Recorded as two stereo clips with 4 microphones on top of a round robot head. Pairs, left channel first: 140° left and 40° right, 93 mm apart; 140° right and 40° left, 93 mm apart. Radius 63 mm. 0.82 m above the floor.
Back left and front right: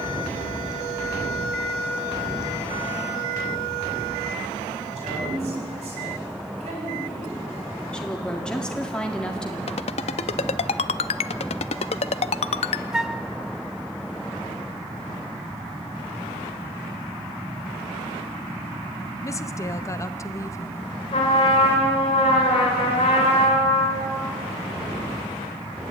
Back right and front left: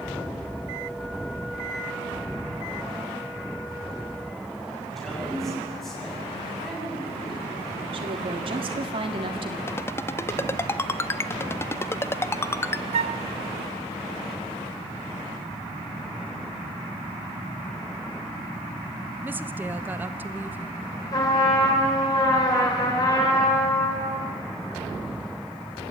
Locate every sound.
5.0 s a man speaking: 55° right, 7 m
7.9 s a woman speaking: 60° left, 1.8 m
9.7 s a ringtone: 155° left, 0.5 m
12.9 s a flute: 45° left, 0.7 m
19.2 s a woman speaking: 100° left, 0.8 m
21.1 s a trumpet: 170° left, 4.5 m